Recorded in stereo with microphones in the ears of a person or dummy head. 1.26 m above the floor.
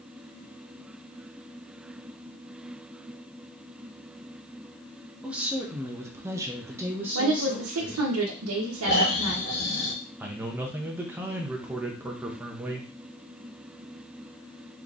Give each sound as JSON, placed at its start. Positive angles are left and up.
{"t": 5.2, "sound": "a woman speaking", "side_deg": -10, "distance_m": 0.9}
{"t": 7.2, "sound": "a woman speaking", "side_deg": -85, "distance_m": 0.9}
{"t": 8.8, "sound": "snoring", "side_deg": 50, "distance_m": 2.5}
{"t": 10.2, "sound": "a man speaking", "side_deg": -10, "distance_m": 0.5}